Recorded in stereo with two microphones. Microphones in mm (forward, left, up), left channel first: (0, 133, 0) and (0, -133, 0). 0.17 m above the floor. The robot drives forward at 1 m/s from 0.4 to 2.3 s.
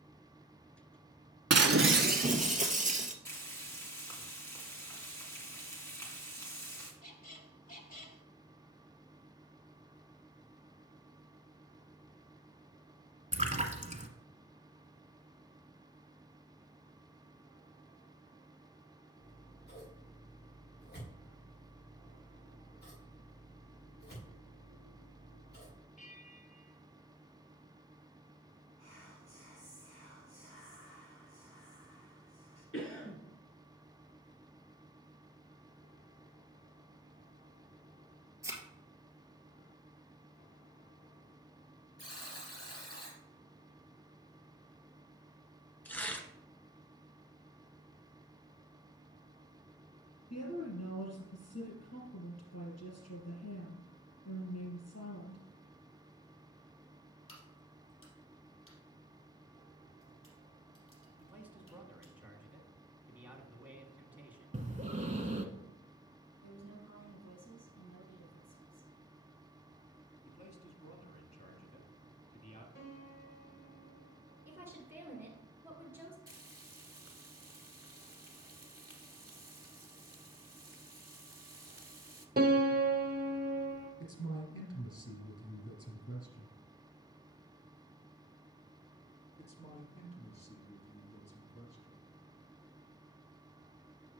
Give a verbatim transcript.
The other acknowledged the pacific compliment by a gesture of the hand, and remained silent. Placed his brother in charge of it, to be out of the way of temptation. There was no crying voices and no differences. He placed his brother in charge of it, to be out of the way. If I should fail in it, what would Joseph... It's my intimacy with you that's in question. It's my intimacy with you that's in question.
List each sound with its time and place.
1.5 s breaking glass: 65° right (ahead or behind), 0.5 m; by 3.1 s 30° right (ahead or behind), 0.9 m
3.2 s frying: 10° left (ahead or behind), 2.0 m
7.0 s a squeak: 30° left (ahead or behind), 1.1 m
13.3 s a splash: 30° right (ahead or behind), 1.3 m
19.2 s scissors: 35° left (ahead or behind), 4 m
26.0 s a bell: 30° left (ahead or behind), 1.3 m
28.8 s whispering: 25° left (ahead or behind), 3 m
32.7 s a cough: 55° left (ahead or behind), 2.5 m
38.4 s a thud: 10° right (ahead or behind), 1.6 m
42.0 s a buzzer: 65° left (ahead or behind), 3.5 m
45.9 s tearing paper: 5° left (ahead or behind), 0.9 m
50.3 s a woman speaking: 70° left (ahead or behind), 4.5 m
57.3 s a crack: 50° left (ahead or behind), 3 m
61.2 s a man speaking: 5° right (ahead or behind), 1.4 m
64.5 s breathing: 30° right (ahead or behind), 0.9 m
66.4 s a woman speaking: 75° left (ahead or behind), 4 m
70.2 s a man speaking: 25° left (ahead or behind), 1.5 m
72.8 s a piano: 45° left (ahead or behind), 2.5 m
74.5 s a woman speaking: 10° right (ahead or behind), 3.5 m
76.3 s frying: 65° right (ahead or behind), 1.1 m
82.4 s a piano: 35° right (ahead or behind), 0.8 m
84.0 s a man speaking: 60° left (ahead or behind), 2.5 m
89.4 s a man speaking: 25° left (ahead or behind), 2 m